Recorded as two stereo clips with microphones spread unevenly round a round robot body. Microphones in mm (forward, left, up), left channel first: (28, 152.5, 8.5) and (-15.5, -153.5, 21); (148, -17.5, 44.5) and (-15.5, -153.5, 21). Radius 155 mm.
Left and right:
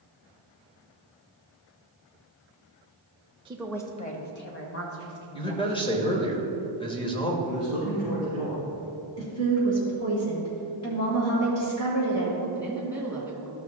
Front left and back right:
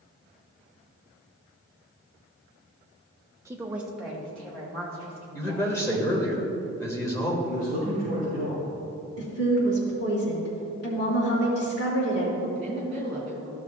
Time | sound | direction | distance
3.5 | a woman speaking | 140° right | 0.9 m
5.3 | a man speaking | 115° left | 1.2 m
7.5 | a man speaking | 100° left | 3 m
9.2 | a woman speaking | 45° left | 2.5 m
12.6 | a woman speaking | 160° left | 3 m